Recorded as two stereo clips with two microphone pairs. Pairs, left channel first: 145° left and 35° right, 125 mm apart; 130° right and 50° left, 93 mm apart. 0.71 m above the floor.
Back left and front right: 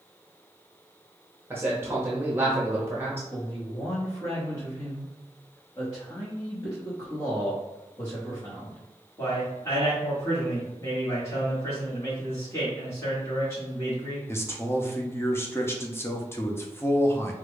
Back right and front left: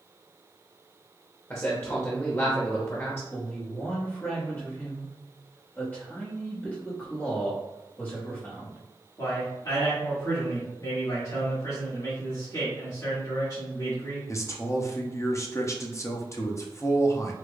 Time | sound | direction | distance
1.5 | a man speaking | 90° right | 0.7 m
3.3 | a man speaking | 175° left | 1.0 m
9.2 | a man speaking | 160° right | 1.5 m
14.3 | a man speaking | 160° right | 0.6 m